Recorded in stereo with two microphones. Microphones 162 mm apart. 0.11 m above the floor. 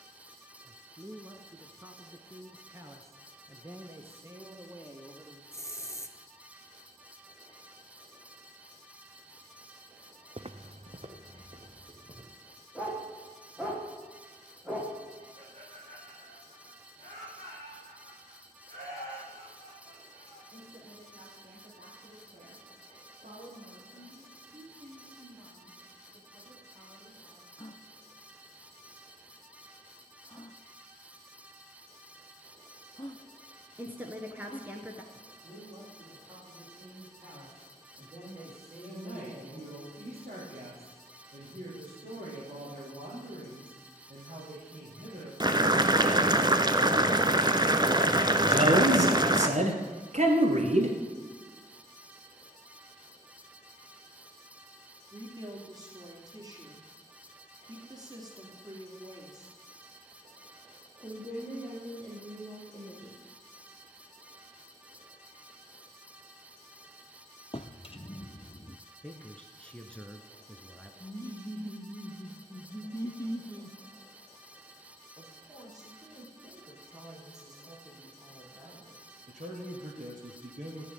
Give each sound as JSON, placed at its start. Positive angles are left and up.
{"t": 0.7, "sound": "a man speaking", "side_deg": -15, "distance_m": 1.1}
{"t": 5.5, "sound": "a hiss", "side_deg": 20, "distance_m": 0.9}
{"t": 10.4, "sound": "footsteps", "side_deg": -40, "distance_m": 0.6}
{"t": 12.8, "sound": "a dog barking", "side_deg": -5, "distance_m": 4.0}
{"t": 15.4, "sound": "laughter", "side_deg": -50, "distance_m": 6.0}
{"t": 20.5, "sound": "a woman speaking", "side_deg": -55, "distance_m": 4.5}
{"t": 23.9, "sound": "a woman speaking", "side_deg": -20, "distance_m": 5.0}
{"t": 27.6, "sound": "a gasp", "side_deg": 30, "distance_m": 1.0}
{"t": 33.8, "sound": "a woman speaking", "side_deg": -10, "distance_m": 1.5}
{"t": 35.1, "sound": "a man speaking", "side_deg": -20, "distance_m": 7.5}
{"t": 38.8, "sound": "a woman speaking", "side_deg": -50, "distance_m": 5.0}
{"t": 45.4, "sound": "boiling", "side_deg": -30, "distance_m": 0.7}
{"t": 48.5, "sound": "a man speaking", "side_deg": -50, "distance_m": 2.5}
{"t": 55.1, "sound": "a woman speaking", "side_deg": -25, "distance_m": 3.0}
{"t": 61.0, "sound": "a woman speaking", "side_deg": -25, "distance_m": 4.0}
{"t": 67.5, "sound": "a drawer", "side_deg": 35, "distance_m": 0.7}
{"t": 69.0, "sound": "a man speaking", "side_deg": 5, "distance_m": 1.2}
{"t": 71.0, "sound": "laughter", "side_deg": 20, "distance_m": 1.5}
{"t": 75.2, "sound": "a woman speaking", "side_deg": -25, "distance_m": 6.0}
{"t": 79.3, "sound": "a man speaking", "side_deg": -55, "distance_m": 2.5}